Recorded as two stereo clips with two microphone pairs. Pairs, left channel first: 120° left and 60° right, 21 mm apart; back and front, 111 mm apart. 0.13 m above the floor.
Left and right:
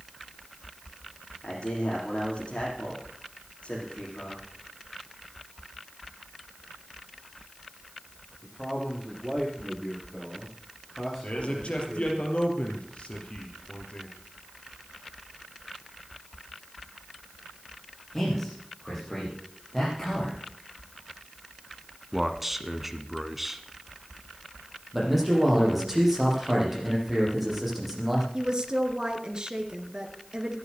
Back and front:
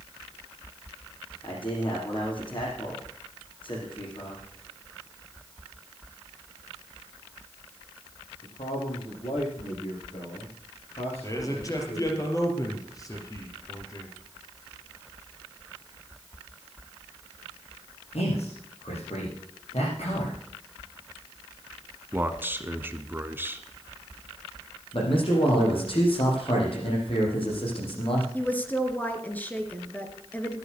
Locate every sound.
1.4 s a man speaking: 140° left, 8 m
8.4 s a man speaking: 160° right, 9.5 m
11.2 s a man speaking: 125° left, 4 m
18.1 s a man speaking: 160° right, 8.5 m
22.1 s a man speaking: 10° left, 1.1 m
24.9 s a man speaking: 145° right, 7 m
28.3 s a woman speaking: 110° right, 2 m